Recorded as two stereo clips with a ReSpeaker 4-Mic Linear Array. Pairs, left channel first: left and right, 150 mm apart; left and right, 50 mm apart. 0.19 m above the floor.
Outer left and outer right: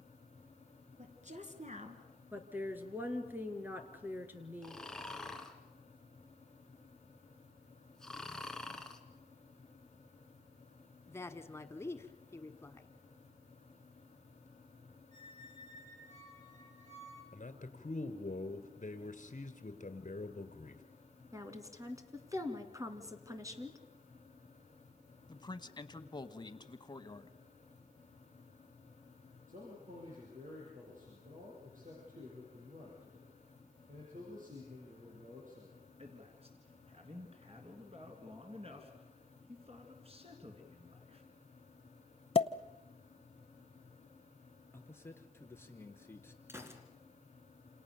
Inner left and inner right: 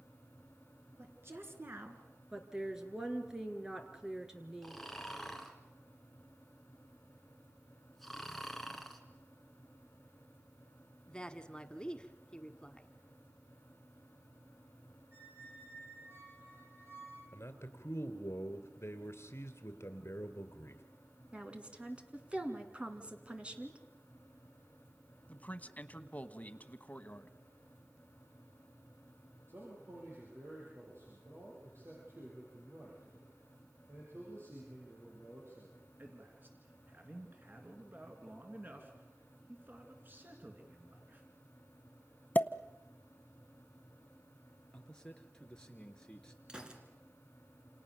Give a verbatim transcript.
But just now... But there's one thing not clear to me. That is my belief, he replied. And at the cruel woe, they were seized with unbearable grief. Now it is time to fulfill my promise of punishment. The prince entered boldly into the courtyard. Some of the ponies are very troublesome, but all except two have been running. And until this evening, there were no exceptions. At last, having paddled about long enough, he thought of settling in life. Opposite to the singing seat,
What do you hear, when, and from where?
1.0 s a woman speaking: 55° right (ahead or behind), 3 m
2.3 s a woman speaking: 15° right (ahead or behind), 3 m
4.6 s snoring: 5° left (ahead or behind), 2 m
11.1 s a woman speaking: 15° left (ahead or behind), 1.4 m
15.1 s a squeak: 50° right (ahead or behind), 5.5 m
17.3 s a man speaking: 55° left (ahead or behind), 2.5 m
21.3 s a woman speaking: 20° right (ahead or behind), 2.5 m
25.3 s a man speaking: 30° left (ahead or behind), 1.1 m
29.5 s a man speaking: 60° right (ahead or behind), 8 m
36.0 s a man speaking: 45° right (ahead or behind), 3 m
42.4 s a pop: 40° left (ahead or behind), 0.7 m
44.7 s a man speaking: 15° left (ahead or behind), 3 m
46.5 s a gunshot: 15° right (ahead or behind), 2.5 m